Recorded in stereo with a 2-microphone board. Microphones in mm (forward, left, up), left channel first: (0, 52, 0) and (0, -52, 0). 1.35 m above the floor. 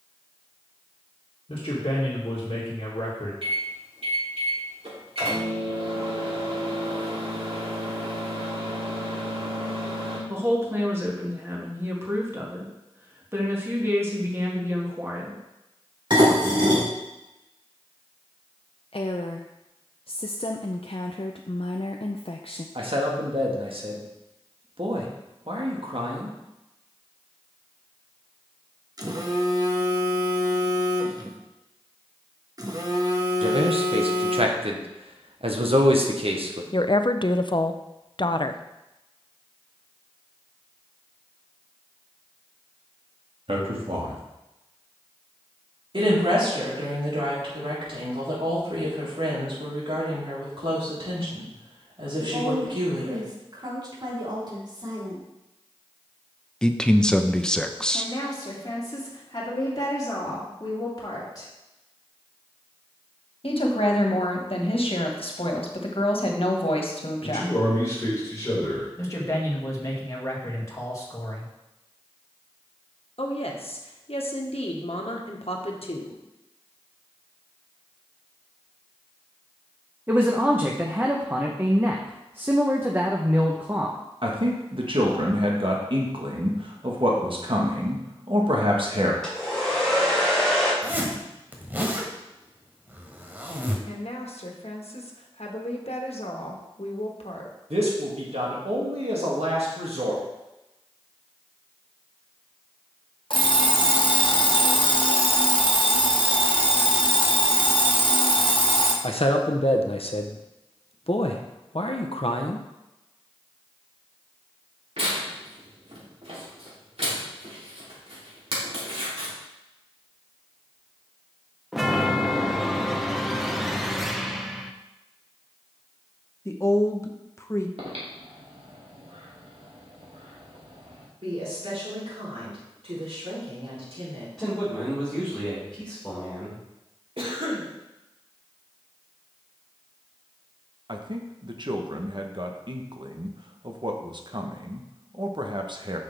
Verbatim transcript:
Mister Bennion was making a record. The whole plan was open to him, and he approved of it. But in a few days, he began to become quiet. Error. System encountered minor infection. I sat up in bed and I said, "Boy, why are you crying?" Javert face contracted, as was always the case with your ever dutiful daughter. Chapter five. It impressed her during the drive to the rectangle that all three of her friends were regarding her with close attention, as if she were peculiar. Crouched by the altar, silent. eighteen seventy-six. And now, Sir Francis, I believe that is all. We will part. He took rather more than his share of the spoils, but the girls had no voice to object. The two armies faced each other. Mister Bennion was making a record in tall scoring. Oh, yes. Yes, indeed, Mama and Papa, too. It was an object that had upon it a neck, similar to that of milled cloth. I think the children had got inkling of what was coming, or perhaps hair. And now, Sir Francis, I believe that is all. We will part. This will be done only as a last resort. I sat up in bed and I said, "Boy, why are you crying?" The old priest. Be especially kind to the shrinking and timid. Tin Woodman was usually a peaceful man. I think the children had got inkling of what was coming, or perhaps hair.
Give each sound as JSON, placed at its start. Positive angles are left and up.
{"t": 1.5, "sound": "a man speaking", "side_deg": 50, "distance_m": 2.0}
{"t": 3.4, "sound": "a microwave", "side_deg": -65, "distance_m": 3.0}
{"t": 10.3, "sound": "a woman speaking", "side_deg": -25, "distance_m": 1.9}
{"t": 16.1, "sound": "dishes clattering", "side_deg": -45, "distance_m": 2.5}
{"t": 18.9, "sound": "a woman speaking", "side_deg": 65, "distance_m": 0.5}
{"t": 22.8, "sound": "a man speaking", "side_deg": -65, "distance_m": 1.6}
{"t": 29.0, "sound": "a phone buzzing", "side_deg": -35, "distance_m": 1.1}
{"t": 33.4, "sound": "a man speaking", "side_deg": -70, "distance_m": 1.3}
{"t": 36.7, "sound": "a woman speaking", "side_deg": 50, "distance_m": 0.5}
{"t": 43.5, "sound": "a man speaking", "side_deg": -70, "distance_m": 2.0}
{"t": 45.9, "sound": "a woman speaking", "side_deg": -60, "distance_m": 4.0}
{"t": 52.2, "sound": "a woman speaking", "side_deg": -45, "distance_m": 3.5}
{"t": 56.6, "sound": "a man speaking", "side_deg": 10, "distance_m": 0.7}
{"t": 57.9, "sound": "a woman speaking", "side_deg": 40, "distance_m": 2.5}
{"t": 63.4, "sound": "a woman speaking", "side_deg": 65, "distance_m": 1.5}
{"t": 67.2, "sound": "a man speaking", "side_deg": 30, "distance_m": 5.0}
{"t": 69.0, "sound": "a man speaking", "side_deg": 30, "distance_m": 2.5}
{"t": 73.2, "sound": "a woman speaking", "side_deg": 75, "distance_m": 1.4}
{"t": 80.1, "sound": "a man speaking", "side_deg": -20, "distance_m": 0.8}
{"t": 84.2, "sound": "a man speaking", "side_deg": -60, "distance_m": 1.5}
{"t": 89.2, "sound": "a hair dryer", "side_deg": 5, "distance_m": 4.5}
{"t": 90.8, "sound": "a zipper", "side_deg": -20, "distance_m": 1.4}
{"t": 93.9, "sound": "a woman speaking", "side_deg": 80, "distance_m": 1.5}
{"t": 97.7, "sound": "a man speaking", "side_deg": -85, "distance_m": 2.0}
{"t": 103.3, "sound": "an alarm clock", "side_deg": 55, "distance_m": 1.2}
{"t": 109.0, "sound": "a man speaking", "side_deg": 70, "distance_m": 0.8}
{"t": 115.0, "sound": "tearing paper", "side_deg": -70, "distance_m": 3.0}
{"t": 121.7, "sound": "a chime", "side_deg": 0, "distance_m": 0.7}
{"t": 126.5, "sound": "a woman speaking", "side_deg": 25, "distance_m": 1.0}
{"t": 127.8, "sound": "breathing", "side_deg": -85, "distance_m": 2.5}
{"t": 131.2, "sound": "a woman speaking", "side_deg": -70, "distance_m": 4.0}
{"t": 134.4, "sound": "a man speaking", "side_deg": 0, "distance_m": 4.5}
{"t": 137.2, "sound": "a cough", "side_deg": -60, "distance_m": 2.0}
{"t": 140.9, "sound": "a man speaking", "side_deg": -50, "distance_m": 1.0}